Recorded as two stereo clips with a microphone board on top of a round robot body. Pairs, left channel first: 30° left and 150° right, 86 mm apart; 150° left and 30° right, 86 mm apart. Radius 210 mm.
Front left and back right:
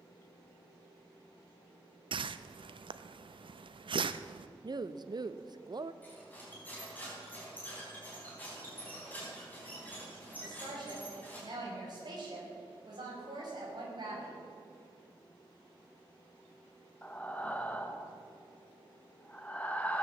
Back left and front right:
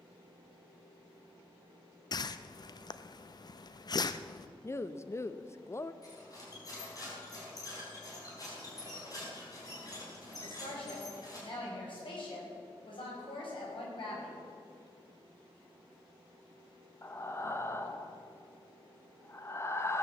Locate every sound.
2.1 s a whoosh: 170° right, 0.6 m
4.6 s a woman speaking: 160° right, 0.8 m
6.0 s cutlery clinking: 100° left, 3.5 m
10.4 s a woman speaking: 170° left, 5 m
17.0 s breathing: 100° left, 1.4 m